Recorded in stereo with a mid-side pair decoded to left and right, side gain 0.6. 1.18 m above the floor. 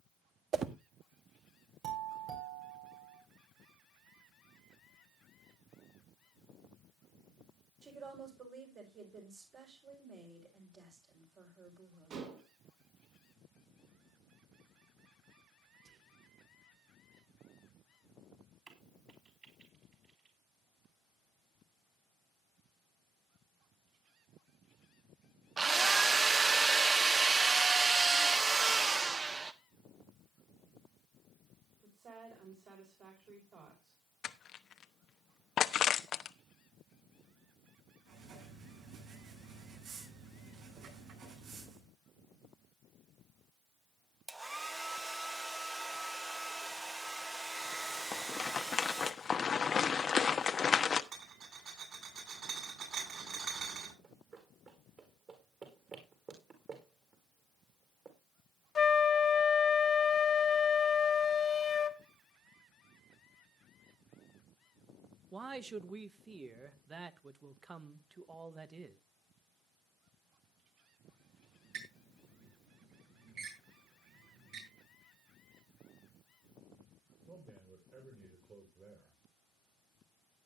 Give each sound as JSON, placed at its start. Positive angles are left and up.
{"t": 0.5, "sound": "a whoosh", "azimuth_deg": -45, "distance_m": 1.4}
{"t": 1.8, "sound": "a doorbell", "azimuth_deg": -65, "distance_m": 6.0}
{"t": 7.8, "sound": "a woman speaking", "azimuth_deg": -45, "distance_m": 4.5}
{"t": 12.1, "sound": "dishes clattering", "azimuth_deg": -55, "distance_m": 7.0}
{"t": 15.8, "sound": "whispering", "azimuth_deg": -60, "distance_m": 3.5}
{"t": 18.7, "sound": "a crack", "azimuth_deg": -35, "distance_m": 5.0}
{"t": 25.6, "sound": "a drill", "azimuth_deg": -30, "distance_m": 1.5}
{"t": 31.8, "sound": "a woman speaking", "azimuth_deg": -45, "distance_m": 5.5}
{"t": 34.2, "sound": "crushing", "azimuth_deg": 45, "distance_m": 0.9}
{"t": 38.0, "sound": "writing", "azimuth_deg": -65, "distance_m": 9.0}
{"t": 44.3, "sound": "a hair dryer", "azimuth_deg": -15, "distance_m": 1.0}
{"t": 48.1, "sound": "a rattle", "azimuth_deg": 30, "distance_m": 1.0}
{"t": 51.1, "sound": "a rattle", "azimuth_deg": -50, "distance_m": 10.0}
{"t": 54.0, "sound": "running footsteps", "azimuth_deg": -40, "distance_m": 4.5}
{"t": 58.8, "sound": "a flute", "azimuth_deg": 35, "distance_m": 1.5}
{"t": 65.3, "sound": "a man speaking", "azimuth_deg": -25, "distance_m": 1.1}
{"t": 71.1, "sound": "a squeak", "azimuth_deg": -65, "distance_m": 7.0}
{"t": 77.2, "sound": "a man speaking", "azimuth_deg": -40, "distance_m": 5.0}